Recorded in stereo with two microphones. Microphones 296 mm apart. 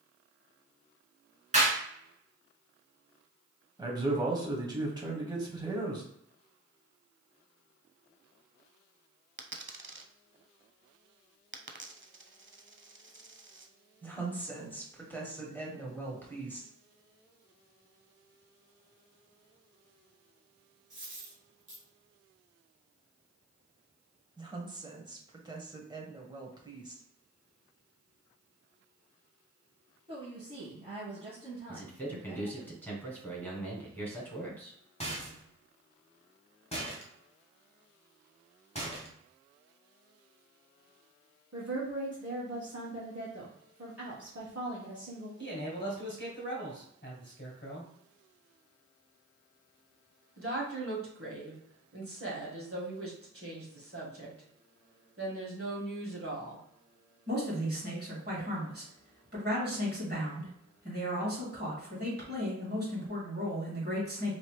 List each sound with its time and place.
1.5 s a clap: 25° right (ahead or behind), 2.5 m
3.8 s a man speaking: 15° right (ahead or behind), 1.3 m
9.4 s a dropped coin: 40° right (ahead or behind), 0.6 m
14.0 s a woman speaking: 5° left (ahead or behind), 1.4 m
20.9 s a dropped coin: 40° right (ahead or behind), 2.5 m
24.4 s a woman speaking: 15° right (ahead or behind), 1.2 m
30.1 s a woman speaking: 20° right (ahead or behind), 1.9 m
31.7 s a man speaking: 5° left (ahead or behind), 2 m
35.0 s a rattle: 20° left (ahead or behind), 1.3 m
41.5 s a woman speaking: 50° right (ahead or behind), 1.5 m
45.4 s a man speaking: 40° left (ahead or behind), 1.6 m
50.4 s a woman speaking: 45° right (ahead or behind), 1.7 m
57.3 s a man speaking: 35° right (ahead or behind), 2.5 m